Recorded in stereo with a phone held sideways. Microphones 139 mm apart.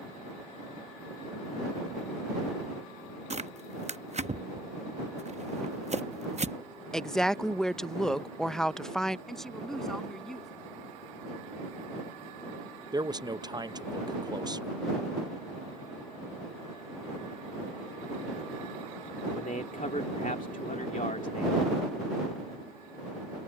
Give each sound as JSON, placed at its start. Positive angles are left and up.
{"t": 3.3, "sound": "tearing paper", "side_deg": -55}
{"t": 6.9, "sound": "a woman speaking", "side_deg": 5}
{"t": 9.3, "sound": "a woman speaking", "side_deg": 0}
{"t": 12.9, "sound": "a man speaking", "side_deg": -30}
{"t": 19.4, "sound": "a man speaking", "side_deg": 75}